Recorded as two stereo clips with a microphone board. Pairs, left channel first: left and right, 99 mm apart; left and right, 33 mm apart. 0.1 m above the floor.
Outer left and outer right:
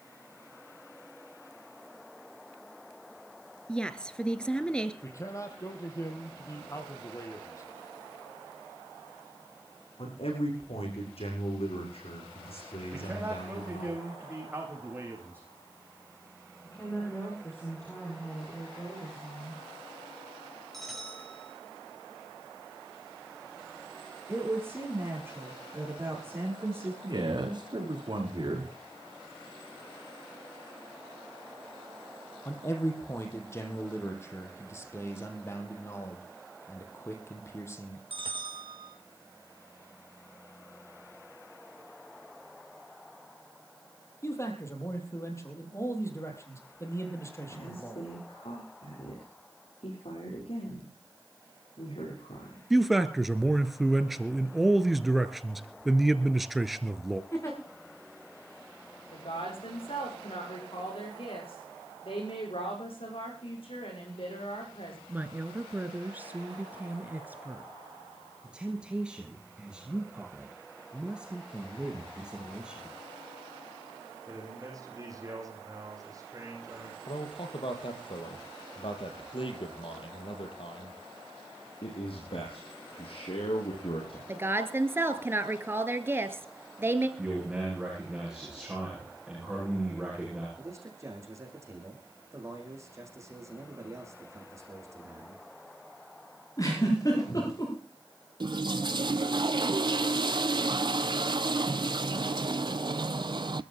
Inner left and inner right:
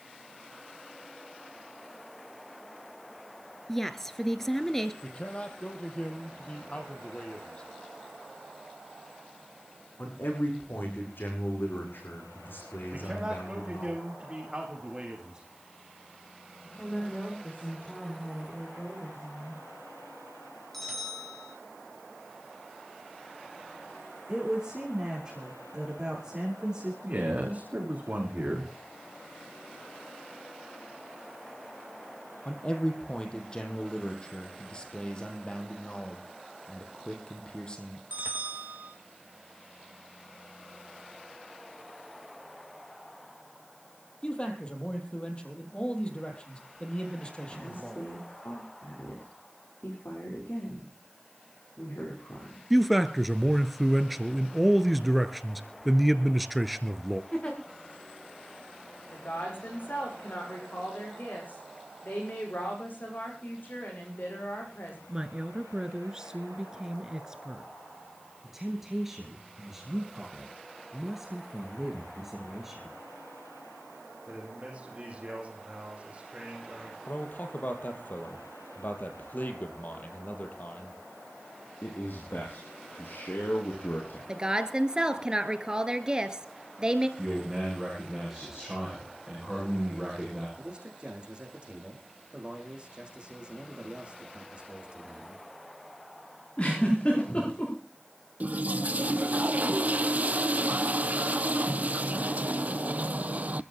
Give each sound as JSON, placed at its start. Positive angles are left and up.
{"t": 3.7, "sound": "a woman speaking", "side_deg": 10, "distance_m": 1.4}
{"t": 5.0, "sound": "a man speaking", "side_deg": 30, "distance_m": 3.0}
{"t": 10.0, "sound": "a man speaking", "side_deg": 80, "distance_m": 7.0}
{"t": 12.9, "sound": "a man speaking", "side_deg": -20, "distance_m": 5.5}
{"t": 16.6, "sound": "a woman speaking", "side_deg": 30, "distance_m": 8.5}
{"t": 20.7, "sound": "a bell", "side_deg": 5, "distance_m": 5.5}
{"t": 24.3, "sound": "a woman speaking", "side_deg": -25, "distance_m": 6.0}
{"t": 27.0, "sound": "a man speaking", "side_deg": -50, "distance_m": 6.0}
{"t": 32.5, "sound": "a man speaking", "side_deg": 25, "distance_m": 3.0}
{"t": 38.1, "sound": "a bell", "side_deg": -60, "distance_m": 2.5}
{"t": 44.2, "sound": "a man speaking", "side_deg": 30, "distance_m": 3.5}
{"t": 47.5, "sound": "a woman speaking", "side_deg": 75, "distance_m": 6.5}
{"t": 52.7, "sound": "a man speaking", "side_deg": 0, "distance_m": 1.3}
{"t": 57.3, "sound": "a giggle", "side_deg": 30, "distance_m": 5.0}
{"t": 59.1, "sound": "a woman speaking", "side_deg": 70, "distance_m": 7.5}
{"t": 65.1, "sound": "a woman speaking", "side_deg": -20, "distance_m": 1.2}
{"t": 68.4, "sound": "a woman speaking", "side_deg": -10, "distance_m": 2.0}
{"t": 74.3, "sound": "a man speaking", "side_deg": -35, "distance_m": 6.0}
{"t": 77.1, "sound": "a man speaking", "side_deg": 65, "distance_m": 3.0}
{"t": 81.8, "sound": "a man speaking", "side_deg": 65, "distance_m": 4.0}
{"t": 84.3, "sound": "a woman speaking", "side_deg": -25, "distance_m": 1.6}
{"t": 87.2, "sound": "a man speaking", "side_deg": -10, "distance_m": 9.5}
{"t": 90.6, "sound": "a man speaking", "side_deg": -30, "distance_m": 6.0}
{"t": 96.6, "sound": "a giggle", "side_deg": 35, "distance_m": 10.0}
{"t": 98.4, "sound": "a toilet flushing", "side_deg": -50, "distance_m": 0.6}